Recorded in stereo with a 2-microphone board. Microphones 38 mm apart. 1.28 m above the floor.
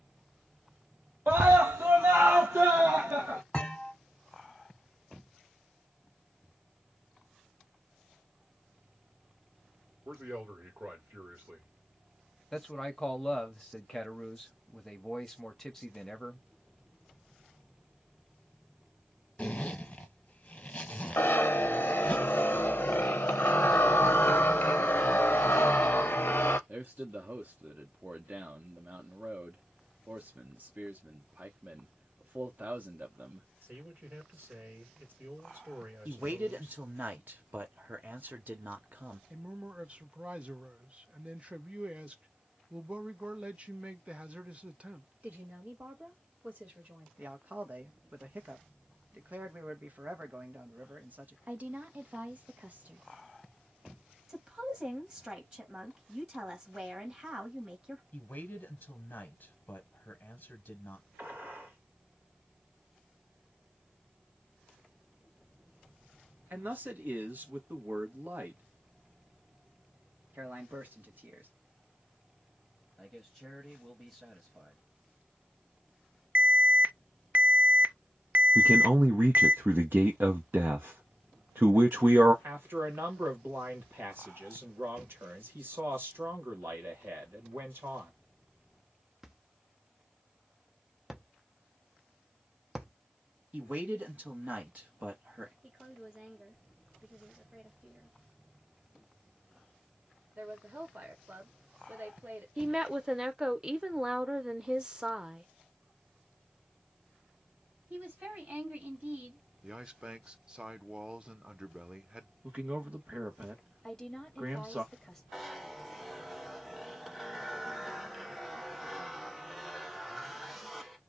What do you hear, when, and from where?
1.3 s a scream: 60° right (ahead or behind), 1.0 m; by 3.4 s 70° right (ahead or behind), 1.7 m
3.5 s a thud: 20° left (ahead or behind), 1.3 m
10.1 s a man speaking: 65° right (ahead or behind), 1.8 m
12.5 s a man speaking: 10° left (ahead or behind), 1.0 m
19.4 s a zipper: 40° left (ahead or behind), 0.7 m
21.2 s a zipper: 70° left (ahead or behind), 0.6 m
26.7 s a man speaking: 50° right (ahead or behind), 0.6 m
33.6 s a man speaking: 60° right (ahead or behind), 1.8 m
36.0 s a man speaking: 50° right (ahead or behind), 0.9 m
39.3 s a man speaking: 35° right (ahead or behind), 0.8 m
45.2 s a woman speaking: 45° right (ahead or behind), 1.8 m
47.2 s a man speaking: 50° right (ahead or behind), 0.8 m
51.5 s a woman speaking: 45° right (ahead or behind), 1.1 m
54.3 s a woman speaking: 20° right (ahead or behind), 1.7 m
58.1 s a man speaking: 55° left (ahead or behind), 1.0 m
61.2 s a gunshot: 65° right (ahead or behind), 1.8 m
66.5 s a man speaking: 55° right (ahead or behind), 1.2 m
70.3 s a man speaking: 55° right (ahead or behind), 1.3 m
73.0 s a man speaking: 10° right (ahead or behind), 1.3 m
76.3 s an alarm: 40° right (ahead or behind), 0.5 m
78.5 s a man speaking: 65° right (ahead or behind), 0.8 m
82.4 s a man speaking: 75° right (ahead or behind), 1.4 m
89.2 s a thud: 10° right (ahead or behind), 0.8 m
93.5 s a man speaking: 45° right (ahead or behind), 1.4 m
95.6 s a woman speaking: 25° right (ahead or behind), 1.9 m
100.4 s a woman speaking: 55° right (ahead or behind), 0.9 m
102.6 s a woman speaking: 20° right (ahead or behind), 0.7 m
107.9 s a woman speaking: 45° right (ahead or behind), 1.9 m
109.6 s a man speaking: 25° right (ahead or behind), 0.7 m
112.4 s a man speaking: 40° right (ahead or behind), 1.3 m
113.8 s a woman speaking: 10° left (ahead or behind), 1.1 m
115.3 s a zipper: 5° right (ahead or behind), 0.7 m